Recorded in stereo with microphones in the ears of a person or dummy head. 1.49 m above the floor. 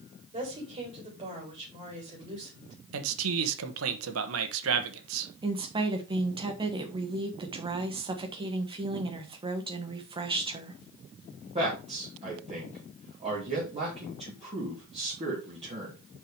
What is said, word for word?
Thus he came to the bar which Marius had loosened. Its tedious complaints about my extravagance. In spite of being tepid, it relieved the dry, suffocating feeling in her throat and refreshed her. Facts, I think, are yet lacking to prove spirit return.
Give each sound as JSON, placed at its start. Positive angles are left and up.
{"t": 0.3, "sound": "a woman speaking", "side_deg": -30, "distance_m": 4.0}
{"t": 2.9, "sound": "a man speaking", "side_deg": -80, "distance_m": 1.3}
{"t": 5.4, "sound": "a woman speaking", "side_deg": -25, "distance_m": 1.3}
{"t": 11.6, "sound": "a man speaking", "side_deg": -30, "distance_m": 2.5}